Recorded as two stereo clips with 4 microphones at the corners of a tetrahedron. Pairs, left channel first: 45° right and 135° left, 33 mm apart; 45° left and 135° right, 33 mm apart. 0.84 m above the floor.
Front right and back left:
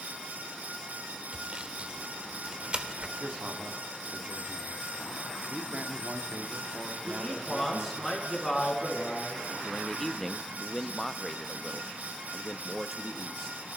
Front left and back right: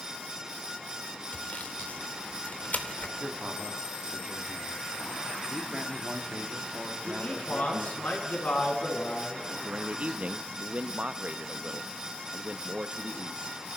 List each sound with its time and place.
1.3 s sawing: 75° left, 1.6 m
3.2 s a man speaking: 165° left, 2 m
7.0 s a man speaking: 45° left, 7 m
9.7 s a man speaking: 125° right, 1.1 m